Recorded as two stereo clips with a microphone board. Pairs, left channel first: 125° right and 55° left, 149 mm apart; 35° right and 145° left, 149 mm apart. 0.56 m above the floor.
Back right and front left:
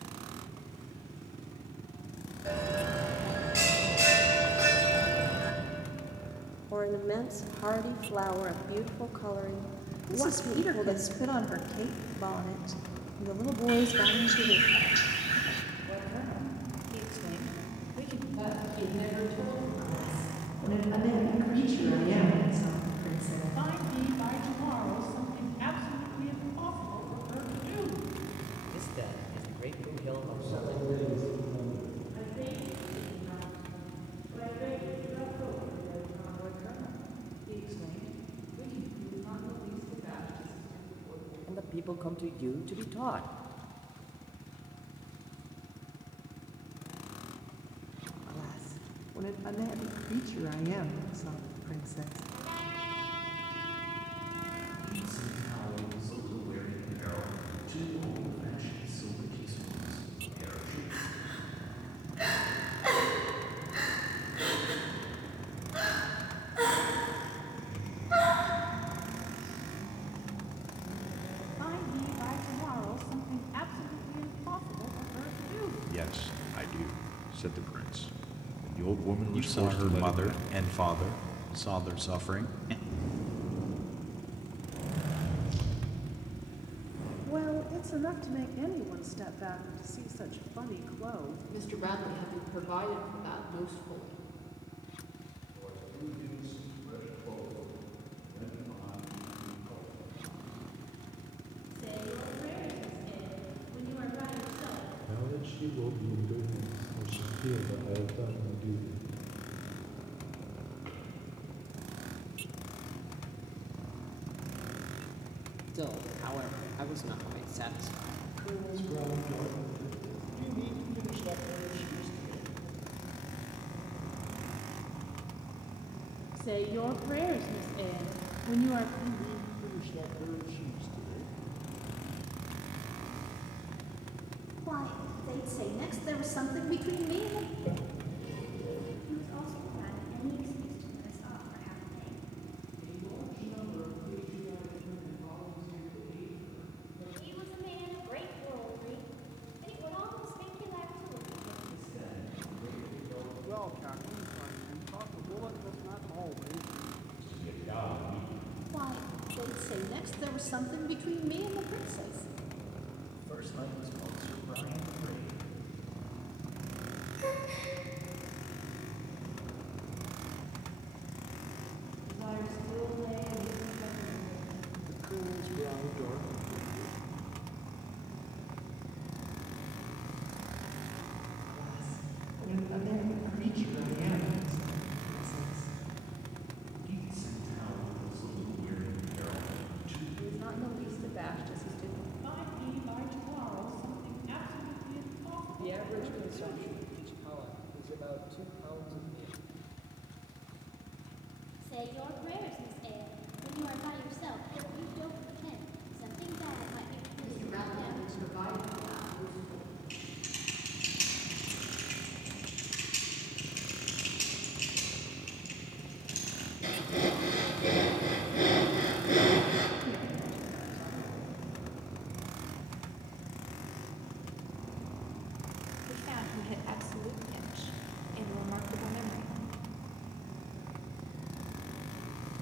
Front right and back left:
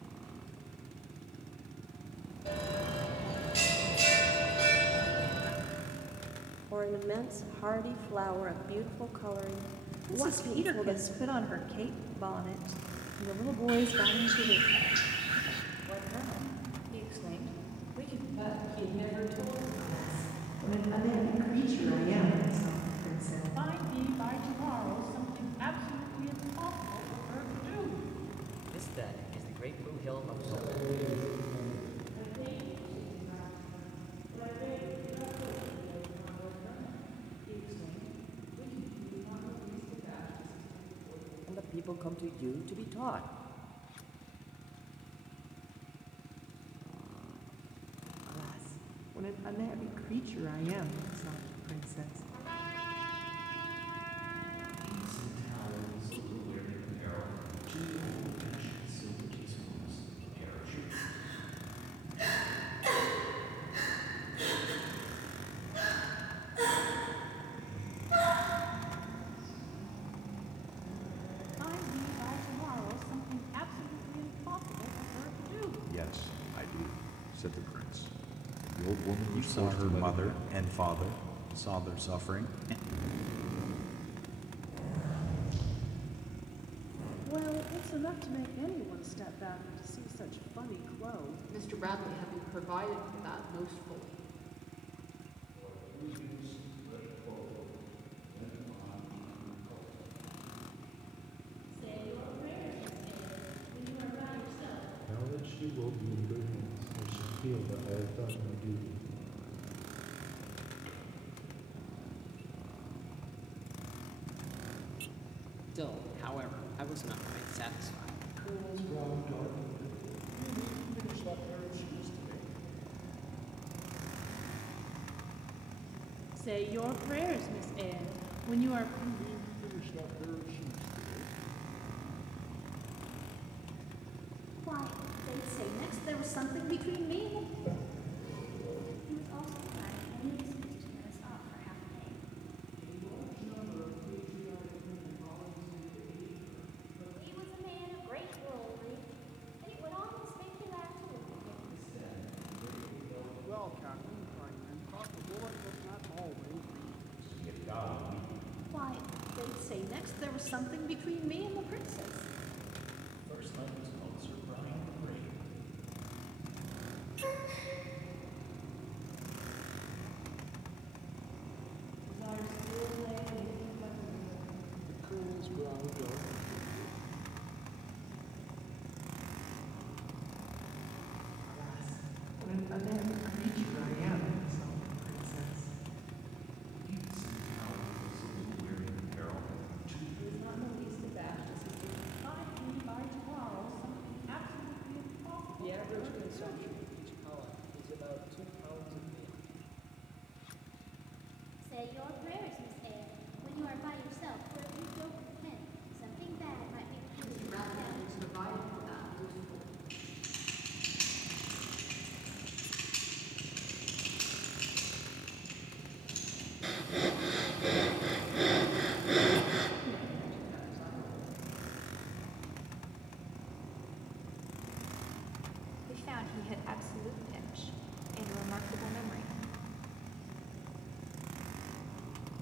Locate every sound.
2.5 s a bell: 10° right, 1.7 m
6.7 s a woman speaking: 165° right, 0.7 m
10.1 s a woman speaking: 150° right, 0.7 m
13.7 s a bird: 165° right, 1.1 m
15.9 s a woman speaking: 70° left, 1.8 m
18.3 s a woman speaking: 110° left, 4.5 m
19.8 s a woman speaking: 95° right, 7 m
23.6 s a woman speaking: 135° right, 2.5 m
28.7 s a man speaking: 55° left, 1.5 m
30.3 s a man speaking: 120° left, 4 m
32.1 s a woman speaking: 145° left, 6.5 m
36.4 s a woman speaking: 70° right, 2.0 m
39.0 s a woman speaking: 135° left, 5 m
41.5 s a man speaking: 80° right, 0.6 m
48.3 s a woman speaking: 160° right, 0.7 m
52.3 s a trumpet: 30° left, 2 m
54.8 s a man speaking: 170° left, 7 m
60.9 s crying: 135° left, 2.5 m
67.6 s a guitar: 100° right, 5.5 m
71.6 s a woman speaking: 170° right, 1.1 m
75.9 s a man speaking: 45° right, 0.6 m
79.3 s a man speaking: 135° left, 0.6 m
82.8 s a zipper: 140° right, 5.5 m
87.2 s a woman speaking: 5° left, 0.8 m
91.5 s a woman speaking: 135° right, 1.8 m
95.5 s a man speaking: 175° left, 6 m
101.7 s a woman speaking: 160° left, 6.5 m
105.1 s a man speaking: 75° left, 1.1 m
110.8 s a drawer: 125° left, 3 m
115.8 s a man speaking: 55° left, 0.9 m
118.2 s a woman speaking: 110° right, 3.5 m
120.4 s a man speaking: 30° left, 2 m
126.4 s a woman speaking: 125° right, 0.6 m
129.0 s a man speaking: 105° right, 0.7 m
134.7 s a woman speaking: 90° right, 1.3 m
137.5 s a toilet flushing: 95° right, 1.0 m
139.1 s a woman speaking: 125° right, 3.5 m
142.8 s a woman speaking: 135° right, 6 m
147.2 s a woman speaking: 140° right, 2 m
151.7 s a man speaking: 175° left, 6 m
153.5 s a man speaking: 95° left, 0.6 m
157.1 s a man speaking: 140° right, 2 m
158.7 s a woman speaking: 70° left, 1.1 m
163.2 s a man speaking: straight behind, 2.5 m
167.2 s a gasp: 145° right, 5 m
172.1 s a woman speaking: 125° left, 5.5 m
174.9 s a woman speaking: 120° left, 1.0 m
181.5 s a woman speaking: 65° left, 4 m
186.8 s a man speaking: 60° left, 2.5 m
190.2 s a woman speaking: 150° left, 2.5 m
192.2 s a woman speaking: 75° left, 2.5 m
195.6 s a man speaking: 100° left, 1.6 m
201.6 s a woman speaking: 155° right, 1.6 m
207.2 s a woman speaking: 115° right, 5.5 m
209.9 s typing on a keyboard: 115° right, 3 m
216.6 s breathing: 125° right, 1.4 m
219.8 s a woman speaking: 100° left, 4 m
225.9 s a woman speaking: 65° left, 1.2 m